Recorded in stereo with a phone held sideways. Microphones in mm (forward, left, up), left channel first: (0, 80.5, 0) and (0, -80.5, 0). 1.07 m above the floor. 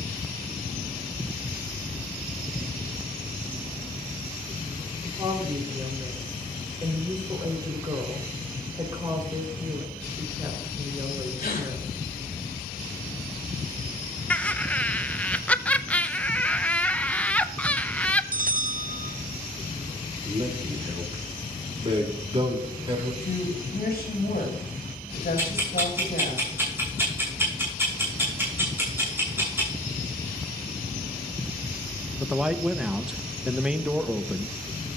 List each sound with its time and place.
5.0 s a woman speaking: 25° right (ahead or behind), 4 m
11.4 s a gasp: 70° left (ahead or behind), 3 m
14.3 s laughter: 10° left (ahead or behind), 0.7 m
18.3 s a bell: 60° right (ahead or behind), 0.7 m
20.2 s a man speaking: 35° right (ahead or behind), 3 m
23.2 s a woman speaking: 70° left (ahead or behind), 7 m
25.4 s ticking: 15° right (ahead or behind), 7.5 m
32.2 s a man speaking: 5° right (ahead or behind), 0.7 m